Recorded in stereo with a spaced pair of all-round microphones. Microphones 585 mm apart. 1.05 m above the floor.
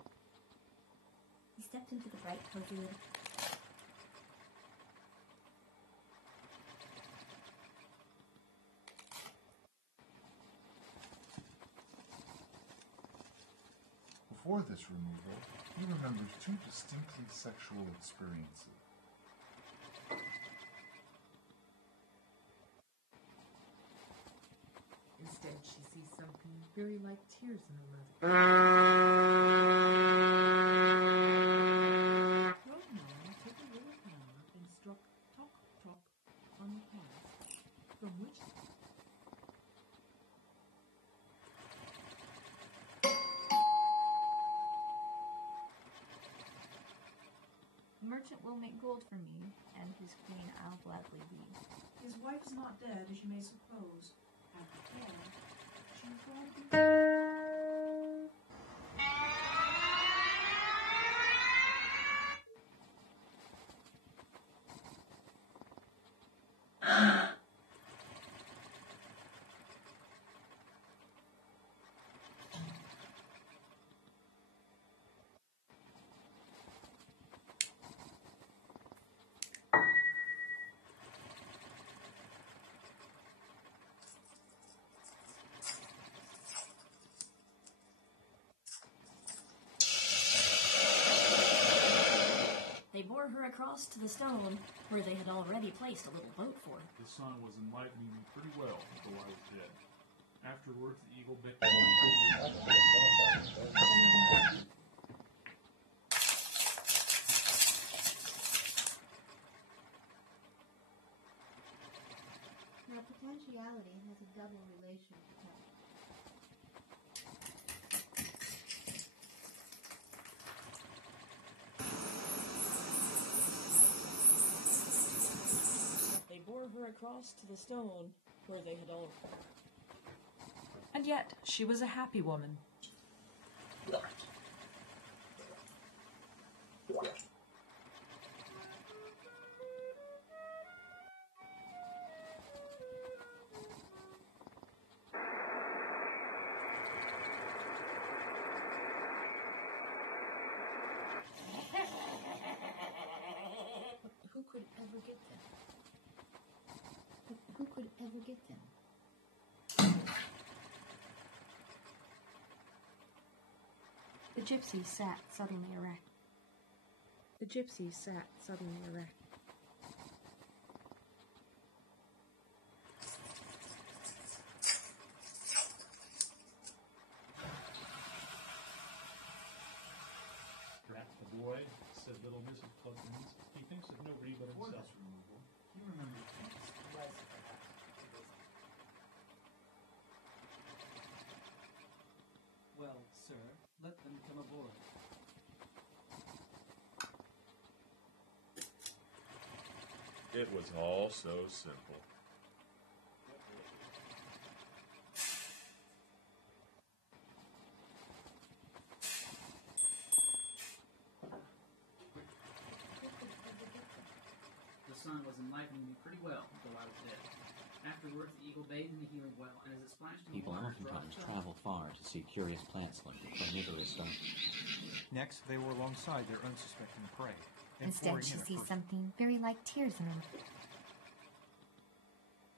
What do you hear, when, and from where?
1.6 s a woman speaking: 25° right (ahead or behind), 2.0 m; by 3.0 s 30° left (ahead or behind), 1.1 m
3.1 s a crack: 45° left (ahead or behind), 0.6 m
8.9 s a crack: 30° right (ahead or behind), 1.1 m
11.0 s a drawer: 45° right (ahead or behind), 0.6 m
14.3 s a man speaking: 55° right (ahead or behind), 1.2 m
20.1 s a piano: 10° right (ahead or behind), 0.5 m
25.2 s a woman speaking: 20° right (ahead or behind), 1.0 m
28.2 s a trumpet: 20° right (ahead or behind), 0.6 m
32.6 s a woman speaking: 25° right (ahead or behind), 0.9 m
37.4 s a crack: 15° left (ahead or behind), 0.7 m
43.0 s a doorbell: 15° left (ahead or behind), 1.1 m
48.0 s a woman speaking: 35° right (ahead or behind), 0.6 m
52.0 s a woman speaking: 25° right (ahead or behind), 3.5 m
54.5 s a woman speaking: 30° left (ahead or behind), 3 m
56.7 s a guitar: 5° left (ahead or behind), 0.7 m
58.5 s an alarm: 35° right (ahead or behind), 1.7 m
62.5 s a cowbell: 40° right (ahead or behind), 3.5 m
66.8 s breathing: 50° left (ahead or behind), 1.0 m
72.4 s a splash: 50° left (ahead or behind), 3.5 m
77.6 s a crack: 55° right (ahead or behind), 0.7 m
79.7 s a piano: 45° left (ahead or behind), 0.5 m
84.0 s tearing paper: 55° left (ahead or behind), 0.9 m
89.8 s a hiss: 55° left (ahead or behind), 0.7 m
92.9 s a woman speaking: 30° left (ahead or behind), 1.1 m
97.0 s a man speaking: 40° right (ahead or behind), 0.9 m
101.6 s a scream: 55° right (ahead or behind), 0.7 m
104.7 s a microwave: 40° left (ahead or behind), 1.6 m
106.1 s crumpling: 40° right (ahead or behind), 1.5 m
112.9 s a woman speaking: 25° right (ahead or behind), 1.7 m
117.2 s crushing: 75° left (ahead or behind), 2 m
121.8 s a bird: 25° right (ahead or behind), 0.8 m
126.3 s a woman speaking: 10° left (ahead or behind), 0.8 m
129.2 s footsteps: 50° right (ahead or behind), 2.5 m; by 130.8 s 35° right (ahead or behind), 2.5 m
130.9 s a woman speaking: 40° left (ahead or behind), 0.6 m
132.8 s a pop: 20° left (ahead or behind), 1.8 m
138.5 s a flute: 65° right (ahead or behind), 1.1 m
145.1 s a buzzer: 5° left (ahead or behind), 0.6 m
151.3 s laughter: 35° left (ahead or behind), 1.6 m
154.0 s a man speaking: 60° right (ahead or behind), 1.3 m
157.3 s a man speaking: 10° right (ahead or behind), 1.2 m
159.7 s a splash: 55° left (ahead or behind), 1.0 m
164.4 s a woman speaking: 35° right (ahead or behind), 0.6 m
167.4 s a woman speaking: 20° left (ahead or behind), 0.5 m
173.0 s tearing paper: 15° left (ahead or behind), 1.1 m
177.3 s a toilet flushing: 50° left (ahead or behind), 3.5 m
180.9 s a man speaking: 45° right (ahead or behind), 1.2 m
184.4 s a man speaking: 35° right (ahead or behind), 2.5 m
186.8 s a man speaking: 55° right (ahead or behind), 2.5 m
192.7 s a man speaking: 40° left (ahead or behind), 1.0 m
197.0 s tapping: 45° right (ahead or behind), 1.3 m
198.6 s a camera shutter: 20° right (ahead or behind), 1.1 m
200.3 s a man speaking: 65° right (ahead or behind), 0.8 m
203.3 s a rattle: 40° left (ahead or behind), 1.6 m
209.8 s a bell: 35° right (ahead or behind), 3 m
211.2 s footsteps: 35° left (ahead or behind), 3 m; by 212.3 s 30° left (ahead or behind), 2 m
212.7 s a man speaking: 65° left (ahead or behind), 1.2 m
214.9 s a man speaking: 25° left (ahead or behind), 2.5 m
220.3 s a man speaking: 10° right (ahead or behind), 0.7 m
223.1 s a bird: 30° right (ahead or behind), 1.2 m
225.1 s a man speaking: 45° left (ahead or behind), 0.5 m
227.8 s a woman speaking: 40° right (ahead or behind), 0.6 m
230.3 s a whoosh: 15° right (ahead or behind), 2.5 m